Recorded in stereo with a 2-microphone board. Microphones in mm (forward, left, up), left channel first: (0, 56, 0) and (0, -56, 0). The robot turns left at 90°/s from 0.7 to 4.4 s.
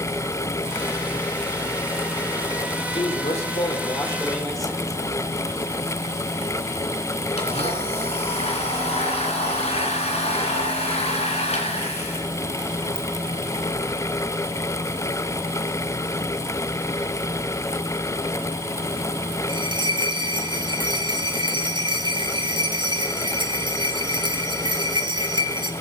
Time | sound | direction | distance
2.9 | a man speaking | 135° left | 2.5 m
7.4 | a blender | 65° left (ahead or behind) | 3 m
12.9 | a ringtone | 20° right (ahead or behind) | 2.5 m
19.5 | a bell | 40° right (ahead or behind) | 1.3 m